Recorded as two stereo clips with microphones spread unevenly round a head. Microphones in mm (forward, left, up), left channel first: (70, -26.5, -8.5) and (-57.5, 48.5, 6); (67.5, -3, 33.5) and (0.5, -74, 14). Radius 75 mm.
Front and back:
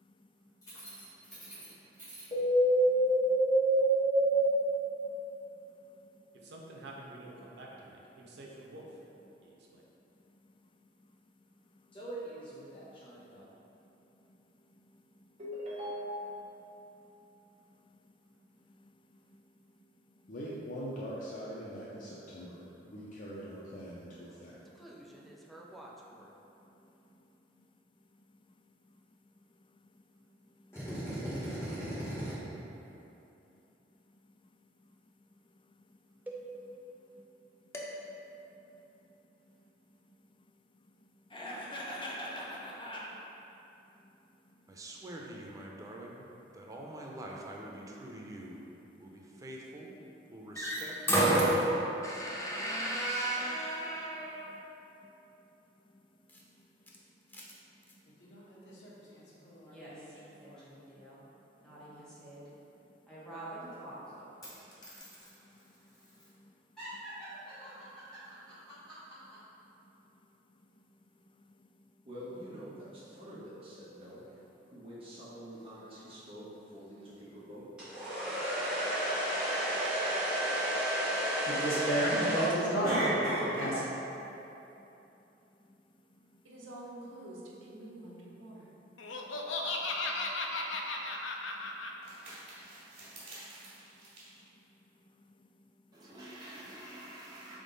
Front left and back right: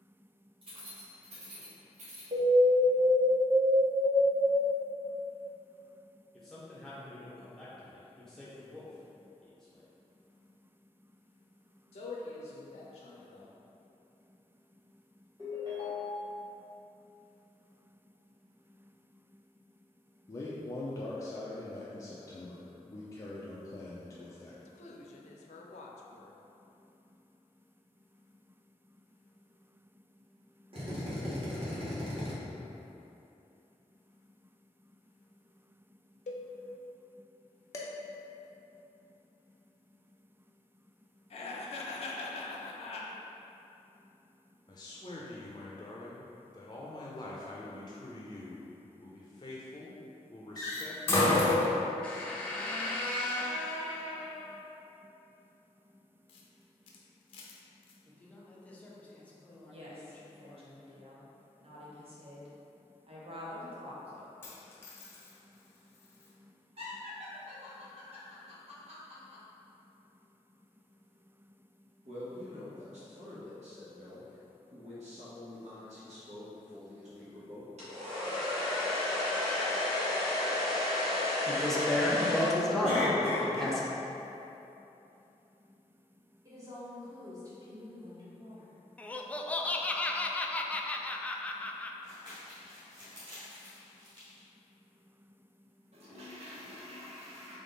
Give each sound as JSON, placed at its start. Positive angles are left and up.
{"t": 0.6, "sound": "keys jangling", "azimuth_deg": -100, "distance_m": 1.5}
{"t": 2.3, "sound": "an alarm", "azimuth_deg": -90, "distance_m": 1.5}
{"t": 6.3, "sound": "a man speaking", "azimuth_deg": 135, "distance_m": 0.8}
{"t": 11.9, "sound": "a man speaking", "azimuth_deg": 25, "distance_m": 0.7}
{"t": 15.4, "sound": "a ringtone", "azimuth_deg": 160, "distance_m": 1.1}
{"t": 20.3, "sound": "a man speaking", "azimuth_deg": 5, "distance_m": 0.5}
{"t": 24.6, "sound": "a woman speaking", "azimuth_deg": 55, "distance_m": 0.6}
{"t": 30.7, "sound": "a drill", "azimuth_deg": -105, "distance_m": 1.3}
{"t": 36.3, "sound": "a cowbell", "azimuth_deg": 70, "distance_m": 0.5}
{"t": 37.7, "sound": "dishes clattering", "azimuth_deg": 40, "distance_m": 0.5}
{"t": 41.3, "sound": "laughter", "azimuth_deg": 30, "distance_m": 0.8}
{"t": 44.7, "sound": "a man speaking", "azimuth_deg": 90, "distance_m": 0.5}
{"t": 50.6, "sound": "a door slam", "azimuth_deg": 40, "distance_m": 0.7}
{"t": 52.0, "sound": "a squeak", "azimuth_deg": 25, "distance_m": 0.5}
{"t": 56.3, "sound": "a camera shutter", "azimuth_deg": 50, "distance_m": 0.5}
{"t": 58.0, "sound": "a man speaking", "azimuth_deg": -30, "distance_m": 1.1}
{"t": 59.7, "sound": "a woman speaking", "azimuth_deg": -115, "distance_m": 1.2}
{"t": 64.4, "sound": "a dropped coin", "azimuth_deg": 25, "distance_m": 0.8}
{"t": 66.8, "sound": "laughter", "azimuth_deg": -115, "distance_m": 1.7}
{"t": 72.0, "sound": "a man speaking", "azimuth_deg": -155, "distance_m": 1.3}
{"t": 77.8, "sound": "a hair dryer", "azimuth_deg": -125, "distance_m": 1.5}
{"t": 81.5, "sound": "a man speaking", "azimuth_deg": -40, "distance_m": 1.1}
{"t": 82.8, "sound": "a cough", "azimuth_deg": -140, "distance_m": 1.7}
{"t": 86.5, "sound": "a woman speaking", "azimuth_deg": 160, "distance_m": 0.9}
{"t": 89.0, "sound": "laughter", "azimuth_deg": -30, "distance_m": 0.5}
{"t": 92.0, "sound": "crumpling", "azimuth_deg": 160, "distance_m": 1.8}
{"t": 95.9, "sound": "a toilet flushing", "azimuth_deg": -145, "distance_m": 0.8}